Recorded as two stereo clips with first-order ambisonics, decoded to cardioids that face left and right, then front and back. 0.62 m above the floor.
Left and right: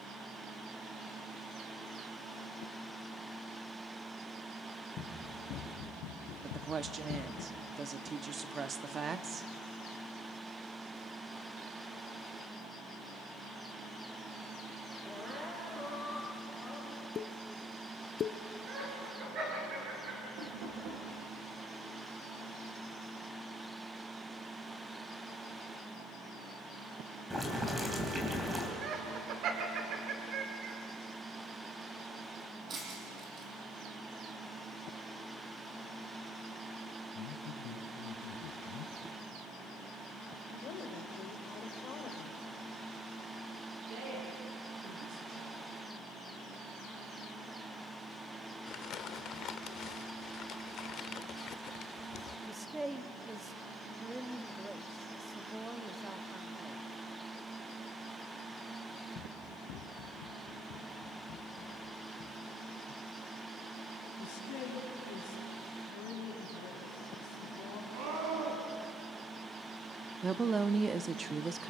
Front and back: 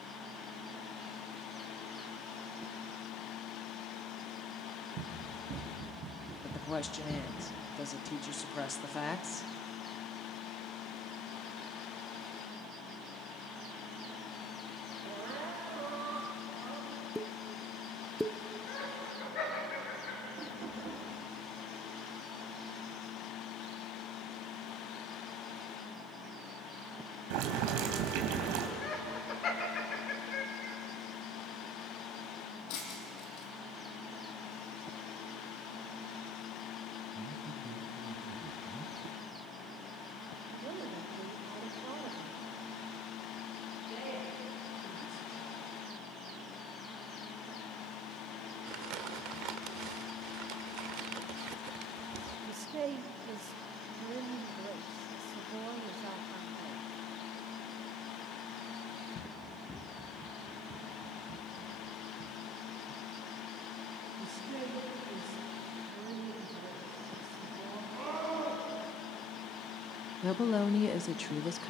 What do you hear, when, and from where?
5.0 s running footsteps: 140° left, 3.5 m; by 7.4 s 75° left, 3 m
6.4 s a woman speaking: 45° right, 0.8 m
15.0 s crying: 160° right, 5.5 m
17.1 s a pop: 85° left, 0.6 m
18.7 s laughter: 30° right, 9 m
20.4 s knocking: 125° right, 9.5 m
27.3 s boiling: 175° right, 3 m
28.8 s laughter: 50° right, 2 m
32.7 s breaking glass: 25° right, 4.5 m
37.1 s a man speaking: 95° left, 3 m
40.5 s a woman speaking: 140° left, 2.5 m
43.9 s a woman speaking: 50° right, 8 m
48.7 s crumpling: 140° left, 0.6 m
52.5 s a man speaking: 170° right, 0.8 m
59.1 s running footsteps: 40° left, 1.5 m; by 63.0 s 150° left, 4.5 m
64.2 s a man speaking: 120° left, 4.5 m
67.9 s a scream: 100° right, 7 m
70.2 s a woman speaking: 30° right, 0.6 m